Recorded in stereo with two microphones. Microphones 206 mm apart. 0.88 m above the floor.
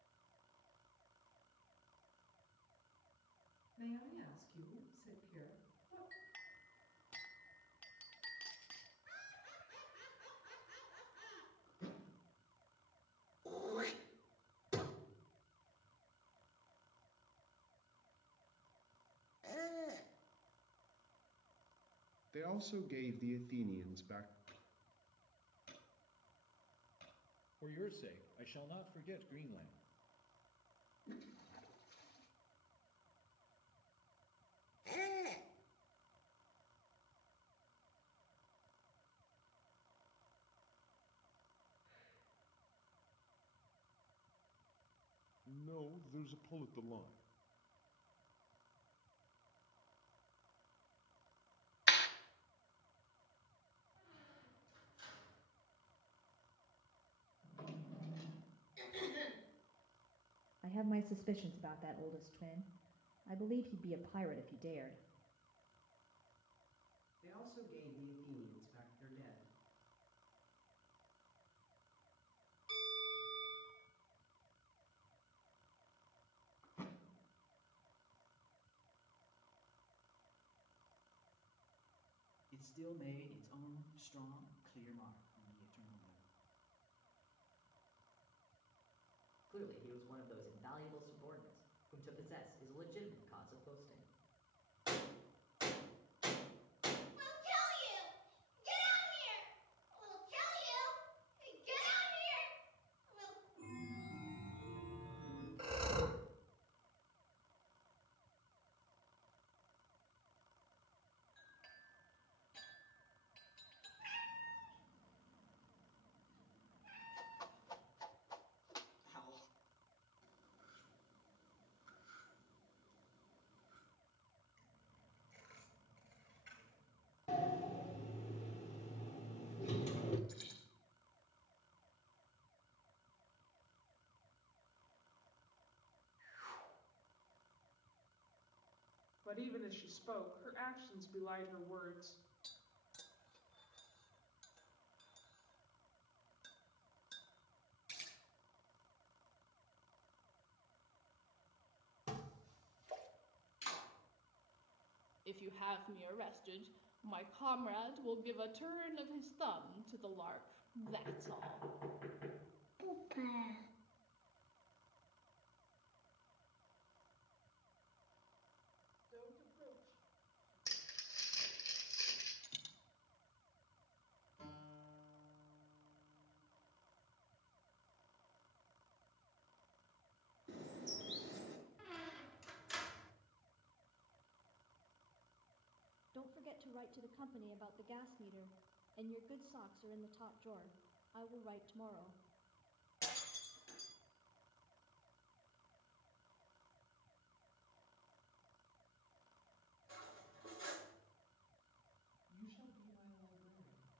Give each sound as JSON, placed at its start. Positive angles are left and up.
{"t": 3.8, "sound": "a woman speaking", "side_deg": 55, "distance_m": 5.5}
{"t": 6.1, "sound": "a clink", "side_deg": 5, "distance_m": 1.0}
{"t": 9.1, "sound": "laughter", "side_deg": 55, "distance_m": 7.5}
{"t": 11.7, "sound": "a thud", "side_deg": 20, "distance_m": 6.0}
{"t": 13.4, "sound": "throat clearing", "side_deg": -15, "distance_m": 1.9}
{"t": 19.4, "sound": "a squeak", "side_deg": 15, "distance_m": 1.1}
{"t": 22.3, "sound": "a man speaking", "side_deg": -60, "distance_m": 0.8}
{"t": 24.5, "sound": "a clunk", "side_deg": 50, "distance_m": 6.0}
{"t": 27.6, "sound": "a man speaking", "side_deg": 40, "distance_m": 0.8}
{"t": 31.1, "sound": "a toilet flushing", "side_deg": 55, "distance_m": 1.1}
{"t": 34.9, "sound": "a squeak", "side_deg": 55, "distance_m": 0.8}
{"t": 41.8, "sound": "whispering", "side_deg": -65, "distance_m": 5.5}
{"t": 45.5, "sound": "a man speaking", "side_deg": 35, "distance_m": 0.5}
{"t": 51.9, "sound": "a clap", "side_deg": 60, "distance_m": 1.0}
{"t": 54.0, "sound": "a squeak", "side_deg": -25, "distance_m": 4.0}
{"t": 57.4, "sound": "a drawer", "side_deg": 20, "distance_m": 2.5}
{"t": 58.8, "sound": "throat clearing", "side_deg": 45, "distance_m": 5.5}
{"t": 60.6, "sound": "a woman speaking", "side_deg": -40, "distance_m": 0.6}
{"t": 67.2, "sound": "a man speaking", "side_deg": 10, "distance_m": 7.5}
{"t": 72.7, "sound": "a bell", "side_deg": 25, "distance_m": 7.5}
{"t": 76.6, "sound": "a thud", "side_deg": 10, "distance_m": 2.0}
{"t": 82.5, "sound": "a man speaking", "side_deg": 35, "distance_m": 1.9}
{"t": 89.5, "sound": "a man speaking", "side_deg": 10, "distance_m": 2.5}
{"t": 94.9, "sound": "a gunshot", "side_deg": -25, "distance_m": 3.0}
{"t": 97.2, "sound": "a shout", "side_deg": -40, "distance_m": 5.5}
{"t": 103.6, "sound": "a chime", "side_deg": -25, "distance_m": 6.0}
{"t": 105.6, "sound": "breathing", "side_deg": -30, "distance_m": 1.8}
{"t": 111.4, "sound": "a clink", "side_deg": 5, "distance_m": 8.5}
{"t": 114.0, "sound": "a cat meowing", "side_deg": -50, "distance_m": 3.0}
{"t": 117.2, "sound": "a whoosh", "side_deg": 20, "distance_m": 0.6}
{"t": 120.2, "sound": "cutlery clinking", "side_deg": -25, "distance_m": 5.0}
{"t": 124.6, "sound": "a dropped coin", "side_deg": -60, "distance_m": 6.5}
{"t": 127.3, "sound": "a sliding door", "side_deg": 35, "distance_m": 1.2}
{"t": 130.3, "sound": "a dropped coin", "side_deg": 5, "distance_m": 8.0}
{"t": 136.2, "sound": "a whoosh", "side_deg": -15, "distance_m": 5.0}
{"t": 139.2, "sound": "a woman speaking", "side_deg": 20, "distance_m": 2.0}
{"t": 142.4, "sound": "tapping", "side_deg": 5, "distance_m": 1.2}
{"t": 147.9, "sound": "a camera shutter", "side_deg": 55, "distance_m": 6.0}
{"t": 152.1, "sound": "dishes clattering", "side_deg": -35, "distance_m": 1.3}
{"t": 153.6, "sound": "a clap", "side_deg": 30, "distance_m": 7.0}
{"t": 155.3, "sound": "a woman speaking", "side_deg": -30, "distance_m": 0.9}
{"t": 160.9, "sound": "knocking", "side_deg": 10, "distance_m": 5.5}
{"t": 162.8, "sound": "a child speaking", "side_deg": -55, "distance_m": 1.2}
{"t": 169.1, "sound": "a woman speaking", "side_deg": -15, "distance_m": 3.5}
{"t": 170.7, "sound": "crumpling", "side_deg": 15, "distance_m": 2.5}
{"t": 172.4, "sound": "a dropped coin", "side_deg": 35, "distance_m": 1.0}
{"t": 174.4, "sound": "a guitar", "side_deg": 30, "distance_m": 3.5}
{"t": 180.5, "sound": "a bird", "side_deg": -65, "distance_m": 3.0}
{"t": 181.8, "sound": "a squeak", "side_deg": 0, "distance_m": 0.9}
{"t": 186.1, "sound": "a woman speaking", "side_deg": -25, "distance_m": 0.9}
{"t": 193.0, "sound": "breaking glass", "side_deg": 15, "distance_m": 7.0}
{"t": 199.9, "sound": "cutlery clinking", "side_deg": -80, "distance_m": 1.6}
{"t": 202.3, "sound": "a woman speaking", "side_deg": -25, "distance_m": 4.5}